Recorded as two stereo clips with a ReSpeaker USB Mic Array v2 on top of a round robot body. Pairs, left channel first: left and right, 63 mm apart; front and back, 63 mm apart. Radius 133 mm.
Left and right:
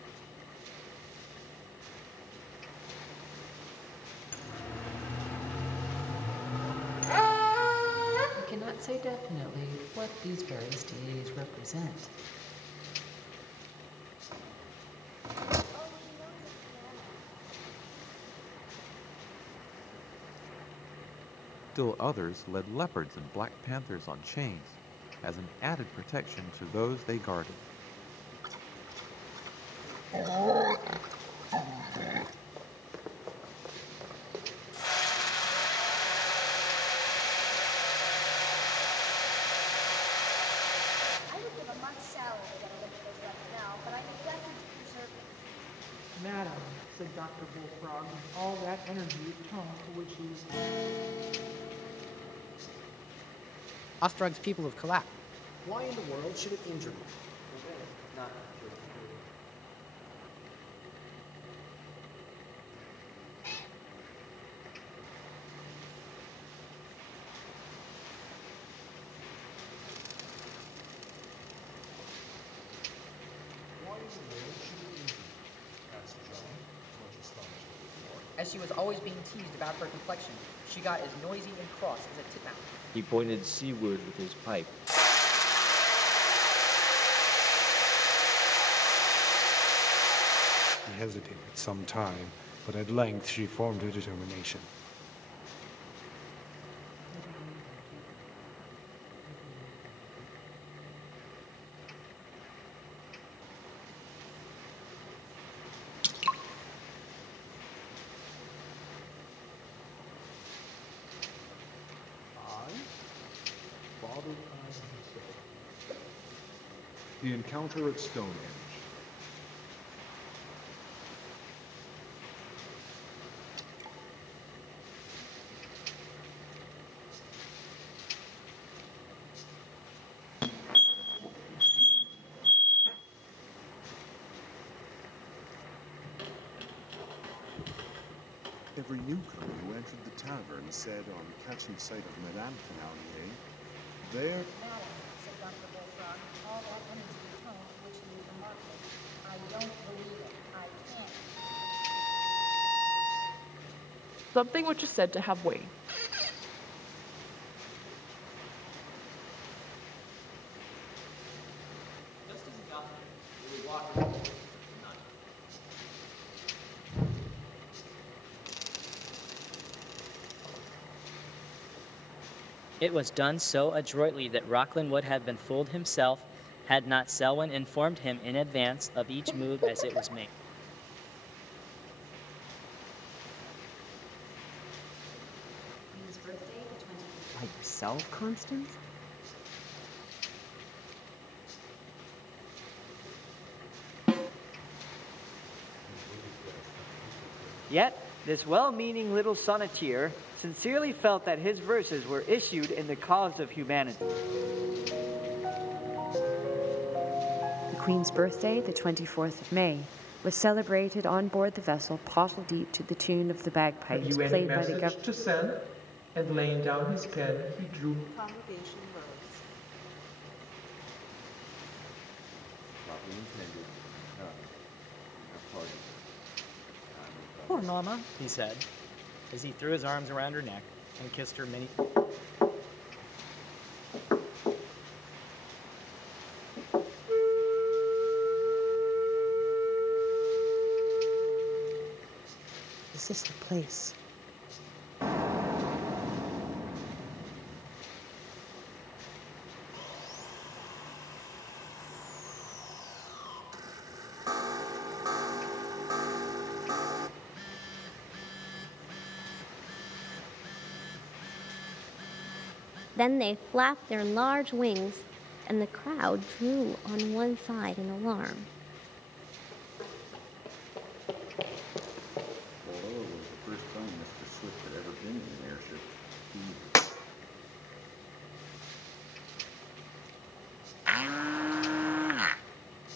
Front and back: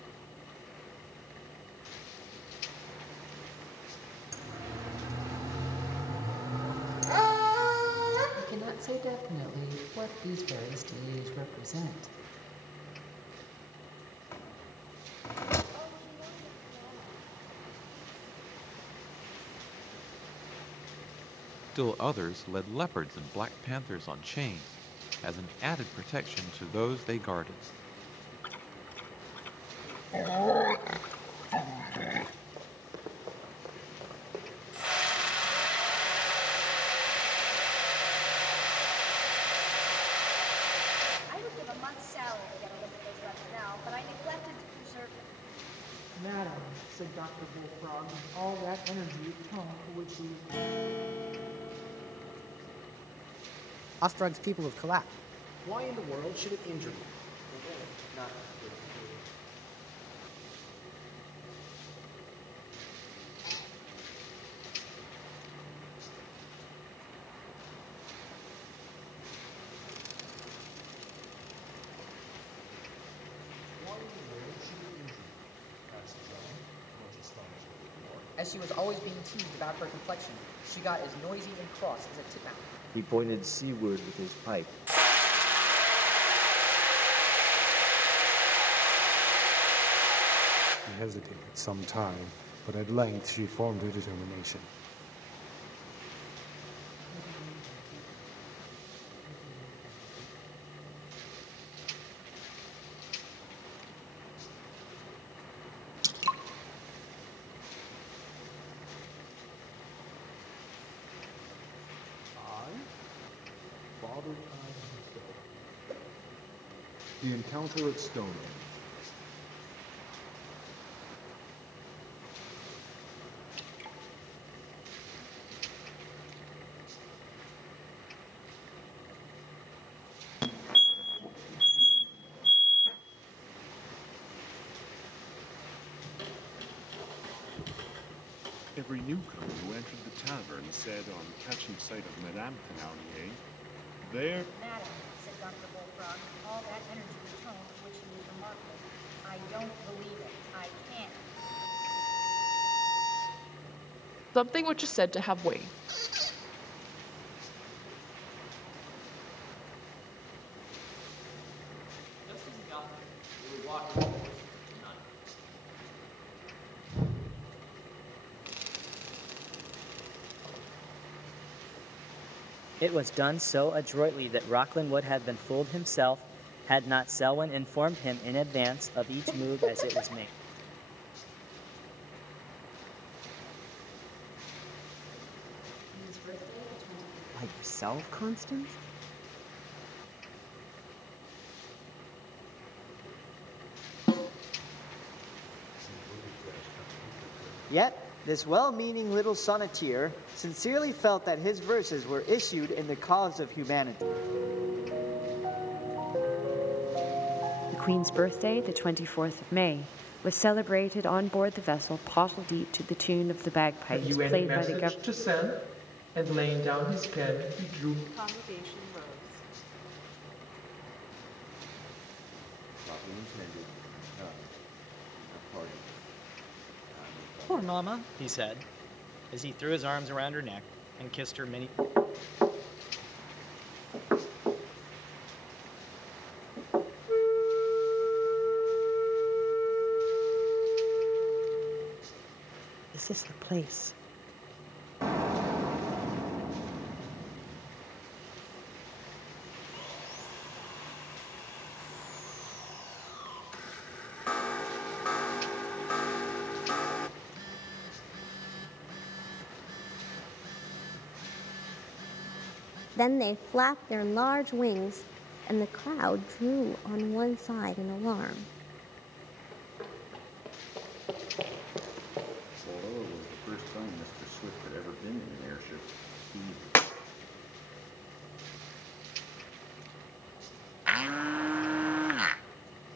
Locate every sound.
4.3 s a siren: 145° left, 4 m; by 8.3 s 160° left, 6.5 m
8.4 s a woman speaking: 170° right, 5 m
14.3 s a rattle: 55° right, 0.9 m
15.7 s a woman speaking: 175° left, 5.5 m
21.8 s a man speaking: 90° left, 0.5 m
28.4 s chewing: 65° right, 1.0 m
32.6 s running footsteps: 170° left, 4 m; by 34.5 s 155° right, 4.5 m
34.7 s a scream: 105° left, 6.5 m
41.3 s a woman speaking: 130° right, 6 m
46.2 s a woman speaking: 155° right, 3.5 m
50.5 s a guitar: 65° left, 3 m
54.0 s a man speaking: 165° left, 0.6 m
55.6 s a man speaking: 115° left, 4 m
57.5 s a man speaking: 75° left, 5 m
63.4 s a cat meowing: 35° left, 0.8 m
69.9 s frying: 140° right, 4 m
73.8 s a man speaking: straight behind, 4.5 m
78.4 s a man speaking: 45° left, 2.5 m
82.9 s a man speaking: 160° right, 1.3 m
84.9 s a scream: 120° left, 4 m
90.9 s a man speaking: 170° left, 1.2 m
97.1 s a man speaking: straight behind, 9 m
99.2 s a man speaking: 155° left, 7 m
106.0 s dripping: 155° right, 2.5 m
112.3 s a man speaking: 125° left, 2.5 m
115.9 s a whoosh: 140° right, 1.9 m
117.2 s a man speaking: 170° left, 1.7 m
123.6 s dripping: 115° right, 2.5 m
130.4 s a fire alarm: 55° left, 1.2 m
136.0 s a squeak: 160° right, 8.5 m
138.8 s a man speaking: 110° right, 1.2 m
144.5 s a woman speaking: 115° right, 4.5 m
151.4 s a violin: 30° left, 1.0 m
154.3 s a woman speaking: 70° right, 0.9 m
155.9 s a squeak: 155° right, 0.7 m
162.3 s a man speaking: 100° left, 9 m
163.9 s a thud: straight behind, 3.5 m
168.5 s frying: 120° left, 4 m
172.8 s a man speaking: 175° right, 0.7 m
179.3 s a giggle: 85° right, 0.6 m
185.8 s a woman speaking: straight behind, 9 m
187.3 s a woman speaking: 135° left, 1.3 m
194.1 s a snare drum: 10° right, 0.6 m
195.9 s a man speaking: 120° right, 5 m
197.7 s a man speaking: 25° right, 0.8 m
204.0 s a piano: 155° right, 2.5 m
207.7 s a woman speaking: 50° right, 0.8 m
213.9 s a woman speaking: 145° right, 7 m
218.0 s a woman speaking: 105° left, 3 m
222.7 s a man speaking: 140° left, 2.5 m
227.5 s a man speaking: 105° left, 1.0 m
231.8 s knocking: 120° left, 0.6 m
237.1 s a flute: 45° right, 1.1 m
242.9 s a woman speaking: 125° right, 0.6 m
245.0 s an explosion: 140° right, 3.5 m
249.7 s sawing: 65° left, 5.5 m
253.5 s a chime: 75° right, 1.0 m
257.2 s a phone buzzing: 170° right, 6 m
263.0 s a woman speaking: 20° right, 0.7 m
269.5 s running footsteps: 95° left, 5.5 m; by 272.3 s 105° left, 6.5 m
272.6 s a man speaking: 135° right, 3 m
276.8 s a clap: 60° left, 1.4 m
280.9 s a blender: 130° right, 0.9 m